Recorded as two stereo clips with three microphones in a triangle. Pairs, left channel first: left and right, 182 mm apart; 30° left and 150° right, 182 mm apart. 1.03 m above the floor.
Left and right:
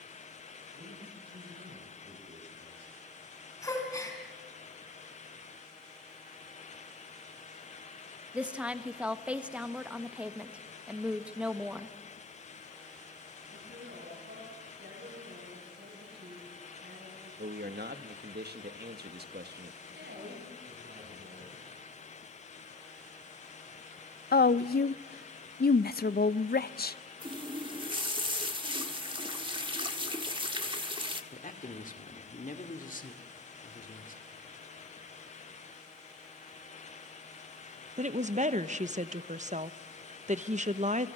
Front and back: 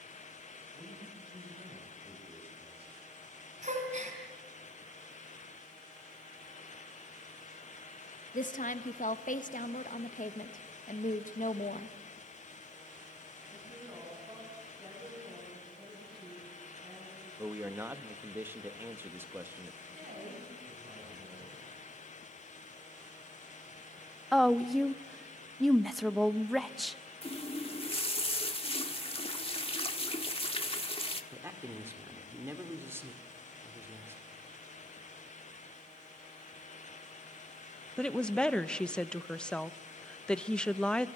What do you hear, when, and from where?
0.7 s a man speaking: 95° right, 6.5 m
3.6 s a gasp: 165° left, 4 m
8.3 s a woman speaking: 10° right, 1.4 m
13.5 s a woman speaking: 85° right, 9.5 m
17.4 s a man speaking: 70° right, 1.5 m
19.9 s a man speaking: 105° right, 9.5 m
24.3 s a woman speaking: 120° left, 0.6 m
27.2 s a running tap: 30° right, 1.4 m
31.3 s a man speaking: 135° left, 2 m
38.0 s a woman speaking: 55° right, 0.9 m